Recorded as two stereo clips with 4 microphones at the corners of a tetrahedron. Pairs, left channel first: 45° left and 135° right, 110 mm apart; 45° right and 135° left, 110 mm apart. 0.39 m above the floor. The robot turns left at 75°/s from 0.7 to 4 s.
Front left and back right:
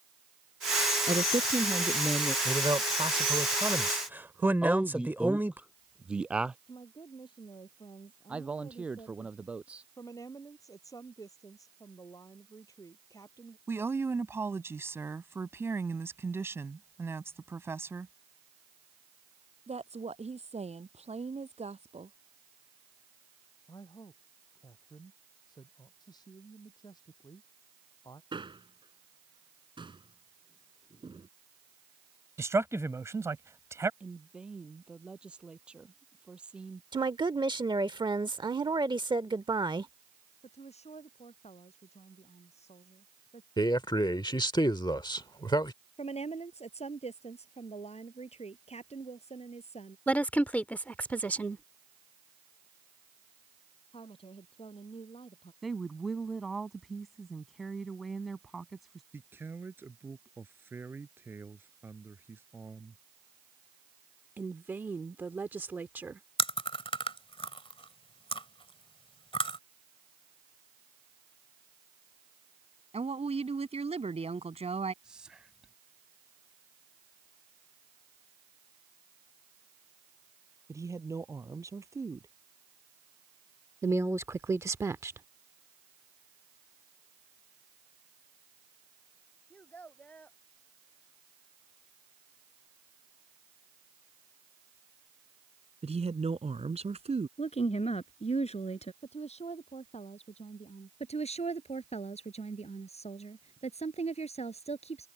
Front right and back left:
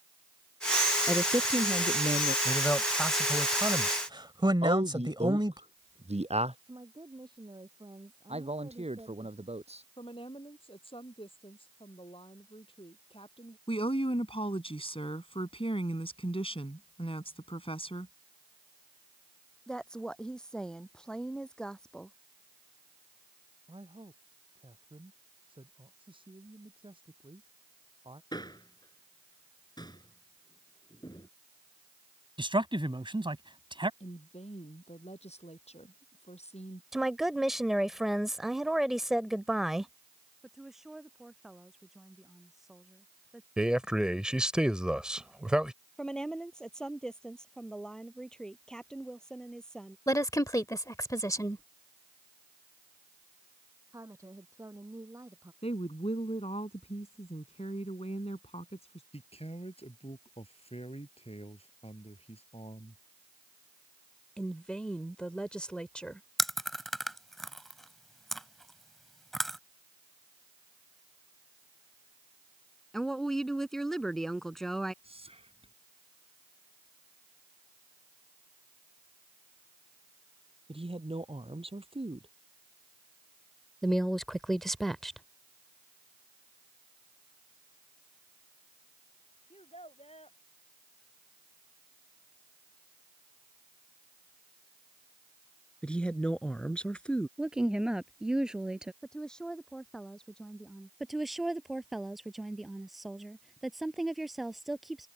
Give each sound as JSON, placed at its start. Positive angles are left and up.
{"t": 1.1, "sound": "a woman speaking", "azimuth_deg": -150}
{"t": 2.5, "sound": "a man speaking", "azimuth_deg": -85}
{"t": 4.6, "sound": "a man speaking", "azimuth_deg": 145}
{"t": 6.7, "sound": "a woman speaking", "azimuth_deg": 90}
{"t": 8.3, "sound": "a man speaking", "azimuth_deg": 145}
{"t": 10.0, "sound": "a woman speaking", "azimuth_deg": -10}
{"t": 13.7, "sound": "a woman speaking", "azimuth_deg": -70}
{"t": 19.7, "sound": "a woman speaking", "azimuth_deg": -130}
{"t": 23.7, "sound": "a man speaking", "azimuth_deg": 95}
{"t": 28.3, "sound": "a man speaking", "azimuth_deg": -95}
{"t": 32.4, "sound": "a man speaking", "azimuth_deg": 165}
{"t": 34.0, "sound": "a woman speaking", "azimuth_deg": -55}
{"t": 36.9, "sound": "a woman speaking", "azimuth_deg": -140}
{"t": 40.4, "sound": "a woman speaking", "azimuth_deg": 45}
{"t": 43.6, "sound": "a man speaking", "azimuth_deg": 55}
{"t": 46.0, "sound": "a woman speaking", "azimuth_deg": 40}
{"t": 50.1, "sound": "a woman speaking", "azimuth_deg": -20}
{"t": 53.9, "sound": "a woman speaking", "azimuth_deg": 75}
{"t": 55.6, "sound": "a woman speaking", "azimuth_deg": -45}
{"t": 59.1, "sound": "a man speaking", "azimuth_deg": -65}
{"t": 64.4, "sound": "a woman speaking", "azimuth_deg": -110}
{"t": 66.4, "sound": "chewing", "azimuth_deg": 45}
{"t": 72.9, "sound": "a woman speaking", "azimuth_deg": -130}
{"t": 75.0, "sound": "whispering", "azimuth_deg": 145}
{"t": 80.7, "sound": "a woman speaking", "azimuth_deg": 165}
{"t": 83.8, "sound": "a woman speaking", "azimuth_deg": -130}
{"t": 89.5, "sound": "a child speaking", "azimuth_deg": -30}
{"t": 95.8, "sound": "a woman speaking", "azimuth_deg": -125}
{"t": 97.4, "sound": "a woman speaking", "azimuth_deg": 50}
{"t": 99.0, "sound": "a woman speaking", "azimuth_deg": 40}
{"t": 101.0, "sound": "a woman speaking", "azimuth_deg": 45}